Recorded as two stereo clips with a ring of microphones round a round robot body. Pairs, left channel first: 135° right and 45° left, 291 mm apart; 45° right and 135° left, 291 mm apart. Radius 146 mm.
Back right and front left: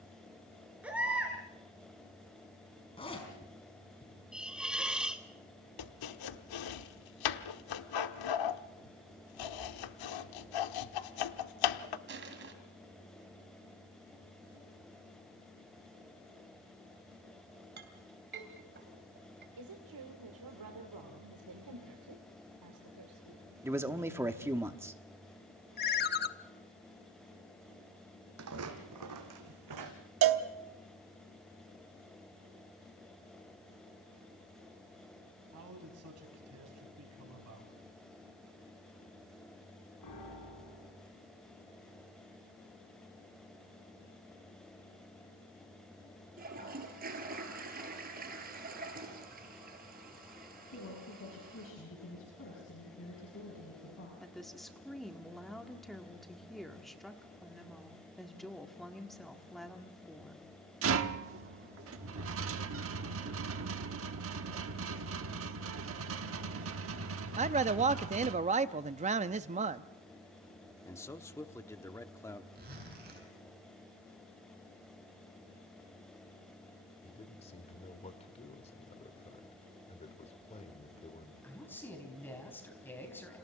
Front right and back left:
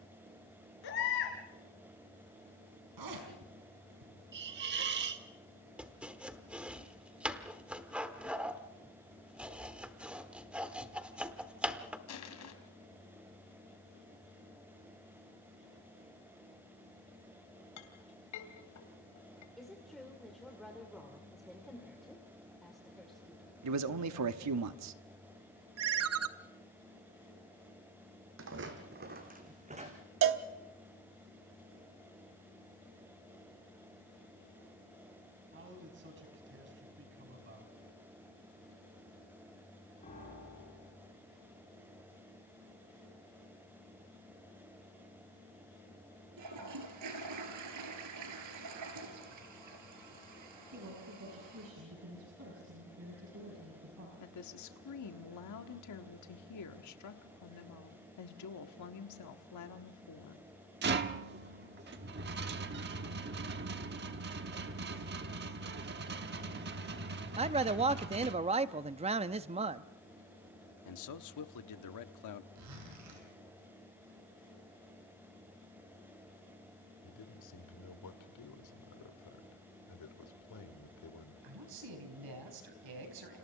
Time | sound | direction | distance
0.8 | a baby crying | 40° right | 4.5 m
3.0 | a zipper | 150° left | 5 m
4.3 | a hiss | 130° left | 1.2 m
5.8 | chopping | 140° right | 1.1 m
12.1 | crushing | 10° right | 2.5 m
17.8 | a clink | 10° right | 3 m
19.6 | a woman speaking | 45° left | 2.5 m
23.6 | a man speaking | 125° left | 1.1 m
25.8 | a ringtone | 170° left | 0.9 m
28.4 | footsteps | 90° left | 2 m
30.2 | a cowbell | 90° left | 1.0 m
35.5 | a man speaking | 85° left | 4.5 m
40.0 | a piano | 110° right | 8 m
46.4 | a toilet flushing | 105° left | 2.5 m
50.7 | a woman speaking | straight behind | 6 m
54.2 | a woman speaking | 45° right | 1.6 m
60.8 | a rattle | 85° left | 1.1 m
67.4 | a man speaking | 85° left | 0.6 m
70.8 | a man speaking | 55° right | 1.0 m
72.5 | a zipper | 105° left | 6.5 m
77.0 | a man speaking | 65° right | 2.5 m
81.4 | a man speaking | 140° left | 4 m